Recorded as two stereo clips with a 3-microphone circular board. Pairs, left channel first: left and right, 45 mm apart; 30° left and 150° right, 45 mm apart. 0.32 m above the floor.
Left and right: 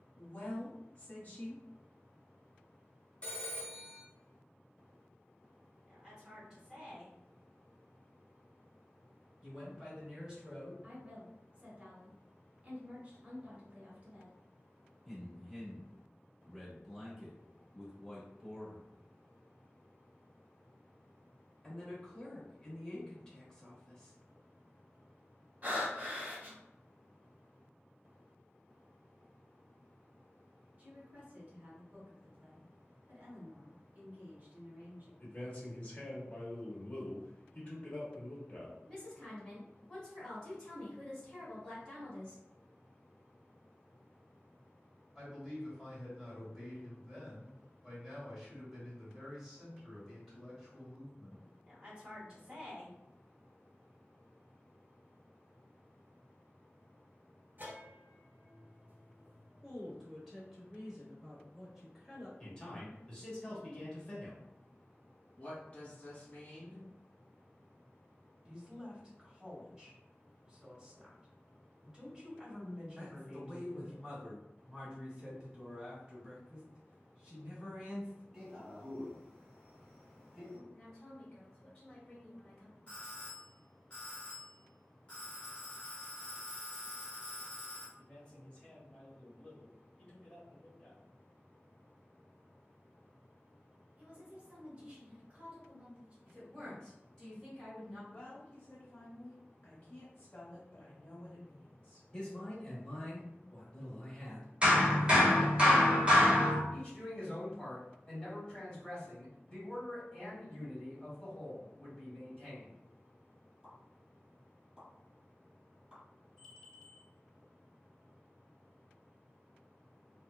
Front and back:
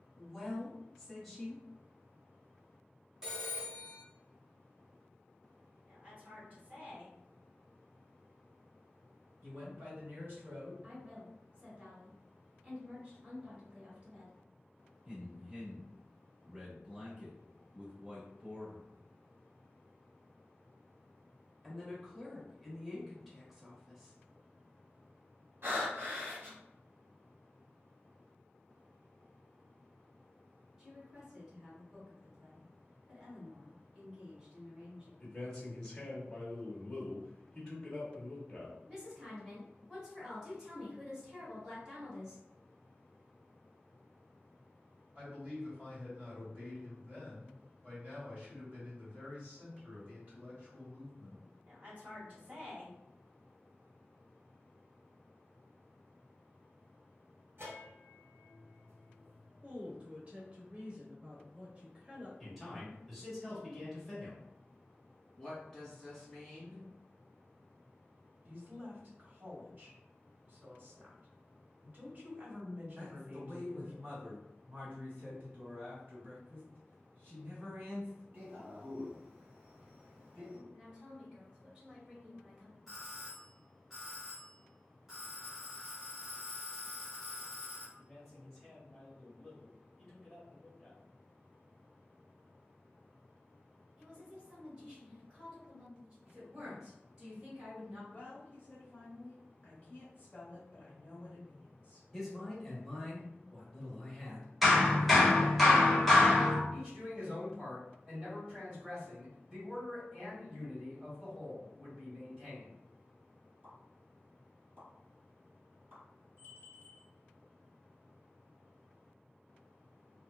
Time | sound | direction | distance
0.2 | a woman speaking | 115° left | 1.3 m
3.2 | a phone ringing | 140° left | 1.1 m
5.9 | a woman speaking | 170° right | 1.8 m
9.4 | a man speaking | 155° right | 1.9 m
10.8 | a woman speaking | 115° right | 1.1 m
15.1 | a man speaking | 165° right | 1.1 m
21.6 | a woman speaking | 130° left | 0.8 m
25.6 | breathing | 140° right | 1.1 m
30.8 | a woman speaking | 70° right | 1.3 m
35.2 | a man speaking | 100° left | 0.9 m
38.9 | a woman speaking | 150° left | 1.1 m
45.1 | a man speaking | 165° right | 1.7 m
51.7 | a woman speaking | 130° right | 1.5 m
57.6 | a bell | 130° right | 0.8 m
59.6 | a woman speaking | 175° right | 1.0 m
62.4 | a man speaking | 120° left | 1.1 m
65.4 | a woman speaking | 115° left | 1.7 m
68.5 | a woman speaking | 160° right | 1.9 m
73.0 | a man speaking | 160° right | 1.8 m
78.3 | a man speaking | 165° right | 2.0 m
80.7 | a woman speaking | 155° left | 1.6 m
82.9 | a doorbell | 140° left | 1.7 m
88.0 | a man speaking | 125° left | 1.5 m
94.0 | a woman speaking | 115° right | 1.5 m
96.3 | a woman speaking | 155° left | 1.6 m
98.1 | a woman speaking | 70° left | 1.0 m
102.1 | a man speaking | 115° left | 0.9 m
104.6 | hammering | 60° right | 0.9 m
106.7 | a man speaking | 145° left | 1.8 m
113.6 | a pop | 155° right | 1.9 m
116.4 | a bell | 15° left | 0.7 m